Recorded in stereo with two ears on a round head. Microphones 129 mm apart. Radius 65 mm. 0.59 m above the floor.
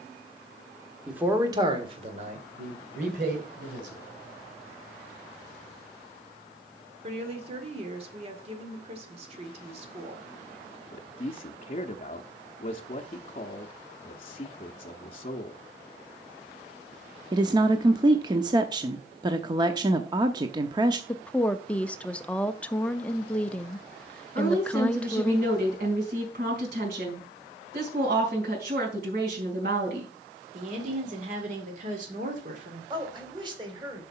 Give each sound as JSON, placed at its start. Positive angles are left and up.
{"t": 1.1, "sound": "a man speaking", "side_deg": -5, "distance_m": 1.3}
{"t": 7.0, "sound": "a woman speaking", "side_deg": -40, "distance_m": 1.9}
{"t": 10.9, "sound": "a man speaking", "side_deg": 40, "distance_m": 0.7}
{"t": 17.3, "sound": "a woman speaking", "side_deg": -30, "distance_m": 0.7}
{"t": 21.1, "sound": "a woman speaking", "side_deg": 10, "distance_m": 0.6}
{"t": 24.4, "sound": "a woman speaking", "side_deg": -75, "distance_m": 4.5}
{"t": 30.5, "sound": "a woman speaking", "side_deg": -55, "distance_m": 2.0}
{"t": 32.9, "sound": "a man speaking", "side_deg": -35, "distance_m": 3.0}